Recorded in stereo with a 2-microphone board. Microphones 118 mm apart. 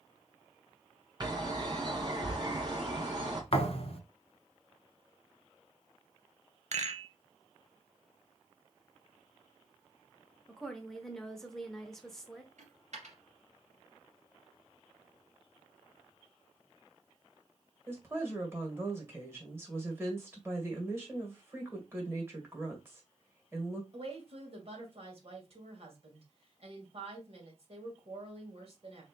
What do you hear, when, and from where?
1.2 s a bird: 35° right (ahead or behind), 1.3 m
3.5 s a thud: 55° left (ahead or behind), 0.6 m
6.7 s a rattle: 70° right (ahead or behind), 0.7 m
10.5 s a woman speaking: 5° left (ahead or behind), 0.9 m
12.6 s a dropped coin: 80° right, 2 m
17.9 s a woman speaking: 20° right (ahead or behind), 1.9 m
23.9 s a woman speaking: 55° right (ahead or behind), 1.9 m